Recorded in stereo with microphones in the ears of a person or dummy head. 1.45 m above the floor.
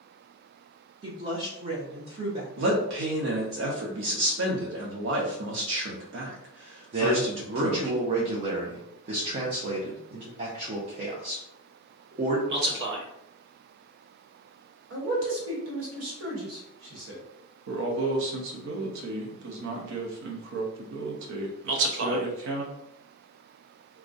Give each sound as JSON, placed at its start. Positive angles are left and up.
{"t": 1.0, "sound": "a woman speaking", "side_deg": -30, "distance_m": 0.6}
{"t": 2.6, "sound": "a man speaking", "side_deg": -65, "distance_m": 0.7}
{"t": 6.9, "sound": "a man speaking", "side_deg": -35, "distance_m": 0.5}
{"t": 12.5, "sound": "a man speaking", "side_deg": -55, "distance_m": 0.9}
{"t": 14.9, "sound": "a man speaking", "side_deg": -85, "distance_m": 1.0}
{"t": 17.7, "sound": "a man speaking", "side_deg": -65, "distance_m": 0.7}
{"t": 21.6, "sound": "a man speaking", "side_deg": -65, "distance_m": 0.6}